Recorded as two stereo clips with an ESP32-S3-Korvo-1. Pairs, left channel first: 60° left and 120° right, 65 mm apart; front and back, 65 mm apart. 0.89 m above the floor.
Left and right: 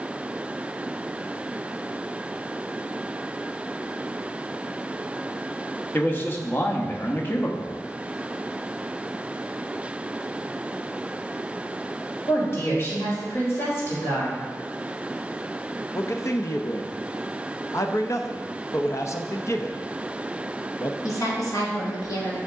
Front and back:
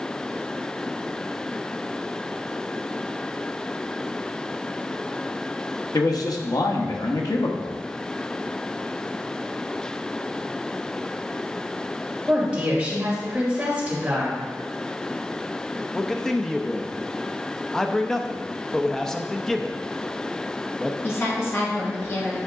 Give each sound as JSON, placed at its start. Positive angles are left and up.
{"t": 5.9, "sound": "a man speaking", "azimuth_deg": 5, "distance_m": 1.0}
{"t": 12.3, "sound": "a woman speaking", "azimuth_deg": 105, "distance_m": 3.0}
{"t": 15.9, "sound": "a man speaking", "azimuth_deg": 80, "distance_m": 0.6}
{"t": 21.0, "sound": "a woman speaking", "azimuth_deg": 45, "distance_m": 1.7}